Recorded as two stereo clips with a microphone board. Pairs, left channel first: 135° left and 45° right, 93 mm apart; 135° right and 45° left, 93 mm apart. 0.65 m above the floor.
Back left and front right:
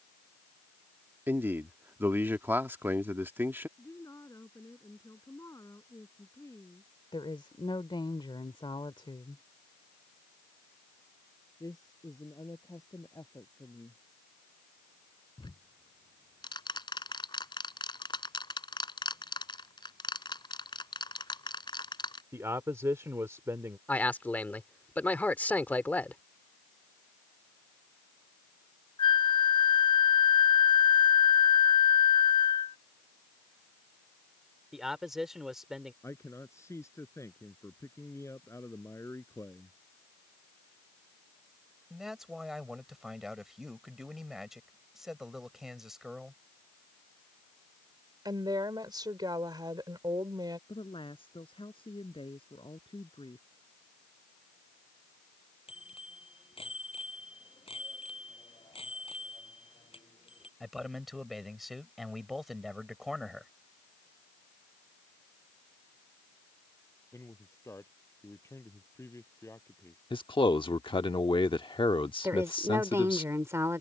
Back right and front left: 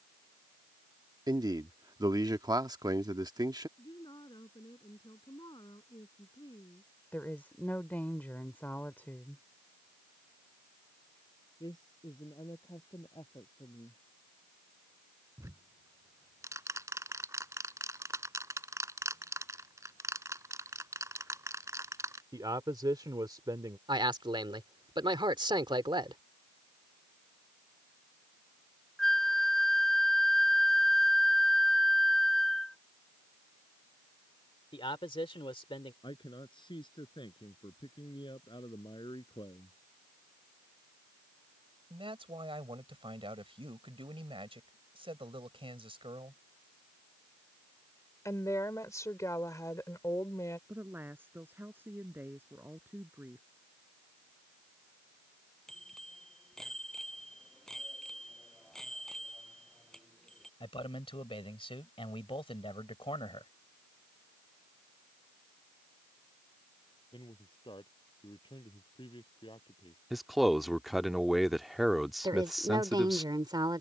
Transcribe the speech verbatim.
Indeed, the leisure class claims the distinction. Do not open it until tomorrow, if you please. There is no danger in solitude. This is an unaccustomed effort for me. The opposition was spending... I asked lamely, but my heart sank like lead. The opposition was spending... I cannot cease to thank him for picking me up out of the miry clay. That's why I wanted to find out if you could do any magic, said the little Kansas girl. And there met Sir Galahad, an old man. But alas, those halcyon days were all too brief. I put him into a bathing suit, and we both endeavored to corner her. Then with his start, he returned to his previous preoccupation. His clothes were cut in a way that harrowed Smith's sensitive... There is no danger in solitude.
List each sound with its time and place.
1.3 s a man speaking: 15° left
3.8 s a woman speaking: 170° right
7.1 s a woman speaking: 155° left
11.6 s a woman speaking: straight behind
15.4 s ticking: 100° left
22.3 s a man speaking: 10° left
23.9 s a man speaking: 65° left
29.0 s a flute: 140° left
34.7 s a man speaking: 130° right
36.0 s a man speaking: 165° right
41.9 s a man speaking: 40° left
48.2 s a woman speaking: 80° right
50.7 s a woman speaking: 115° left
55.7 s a bicycle bell: 140° left
60.6 s a man speaking: 135° right
67.1 s a man speaking: 165° right
70.1 s a man speaking: 135° left
72.2 s a woman speaking: 15° left